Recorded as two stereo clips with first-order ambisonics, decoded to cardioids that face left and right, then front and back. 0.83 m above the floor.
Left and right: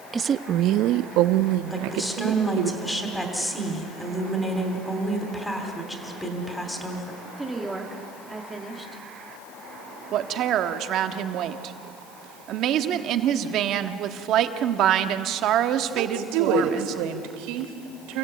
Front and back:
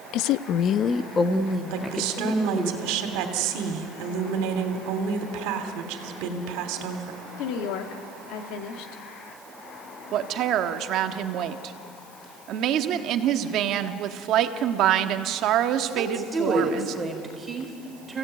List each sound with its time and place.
0.1 s a woman speaking: 15° right, 0.5 m; by 2.7 s 95° right, 1.5 m
1.7 s a woman speaking: 175° left, 3 m
7.4 s a woman speaking: 5° right, 2.0 m
10.1 s a woman speaking: 135° right, 1.3 m
15.9 s a woman speaking: 100° right, 4 m